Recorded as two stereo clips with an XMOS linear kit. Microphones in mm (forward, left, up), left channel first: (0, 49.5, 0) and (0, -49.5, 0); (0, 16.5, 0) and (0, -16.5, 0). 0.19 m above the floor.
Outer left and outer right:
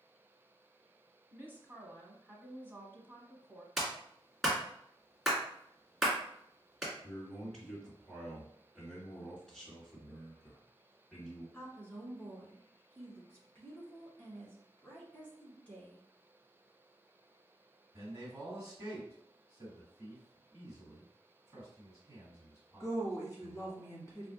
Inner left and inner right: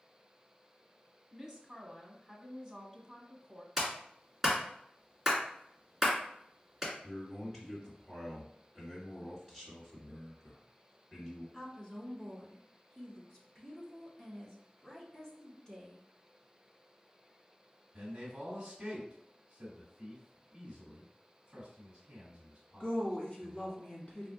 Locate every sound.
1.3 s a woman speaking: 20° right (ahead or behind), 1.2 m
3.8 s a clap: centre (ahead or behind), 1.7 m
7.0 s a man speaking: 5° left (ahead or behind), 2 m
11.5 s a woman speaking: 15° left (ahead or behind), 1.6 m
17.9 s a man speaking: 20° right (ahead or behind), 1.8 m
22.8 s a woman speaking: 35° left (ahead or behind), 1.9 m